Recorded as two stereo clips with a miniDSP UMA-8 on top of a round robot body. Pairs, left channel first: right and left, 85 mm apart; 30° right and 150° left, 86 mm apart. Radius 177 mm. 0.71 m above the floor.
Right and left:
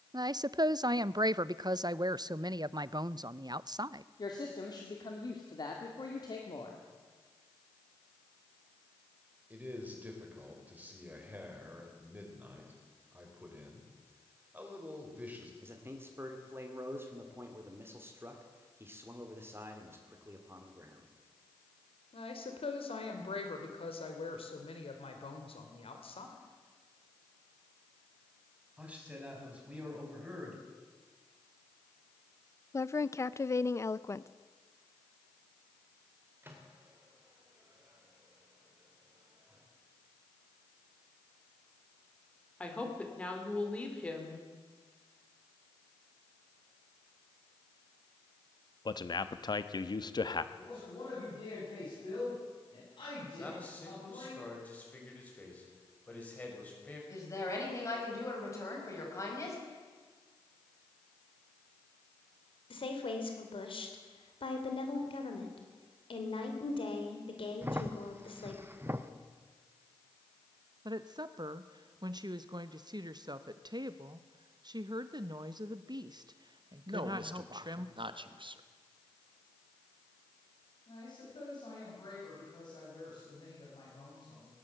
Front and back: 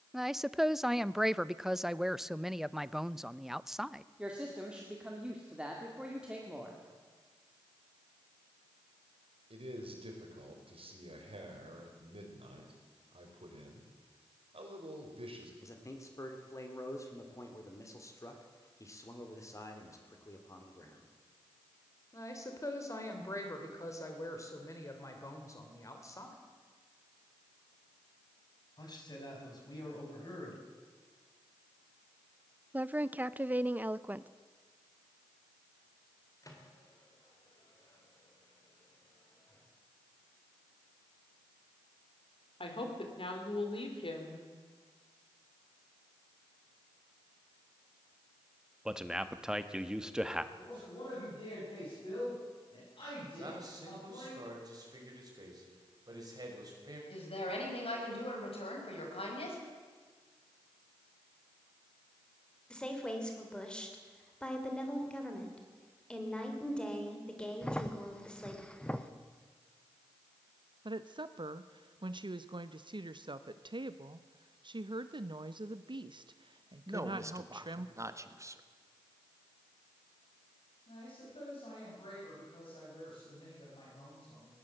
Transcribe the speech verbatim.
I suppose I am braver because I wear so many of my bones on the outside. Your system should become used to that before you take more. It is difficult to see a hare at midnight, I put in, a little viciously. As a faint spurt of flame rose from the point where the missile struck, he swung over the side and was quickly upon the ground. I suppose I am braver because I wear so many of my bones on the outside. Punch stood up as we are overheard. Clever and captivating eloquence. I hope that now you will leave him. What an appetite you used to have. Wasn't one of you damn face, Bill? And I did. Not a single star disfigured his face, but his head was picked. Is there anything I can do in return for your kindness? Safeways were bushed by a benevolent government. In night and day, the gay tinkle of the sleigh. But at supper, when she was going to seat herself at table, she heard the noise of the beast, and could no, not Mister help trembling. Not you, sir. I suppose I am braver because I wear so many of my bones on me.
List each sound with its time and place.
0.1 s a woman speaking: 65° left, 0.6 m
4.2 s a woman speaking: 130° right, 2.5 m
9.5 s a man speaking: 160° left, 4.5 m
15.6 s a man speaking: 25° left, 2.5 m
22.1 s a woman speaking: 85° right, 3 m
28.8 s a man speaking: 15° left, 5 m
32.7 s a woman speaking: 140° right, 0.7 m
36.4 s a microwave: 20° left, 3 m
42.6 s a woman speaking: 15° right, 3.5 m
48.9 s a man speaking: 130° right, 1.2 m
50.5 s a man speaking: 60° right, 8 m
53.4 s a man speaking: 165° right, 5.5 m
57.1 s a woman speaking: 35° right, 6 m
62.7 s a woman speaking: 110° right, 3 m
67.6 s a crack: 40° left, 1.3 m
70.8 s a woman speaking: 125° left, 0.9 m
76.9 s a man speaking: 95° left, 1.5 m
80.9 s a woman speaking: 55° right, 7 m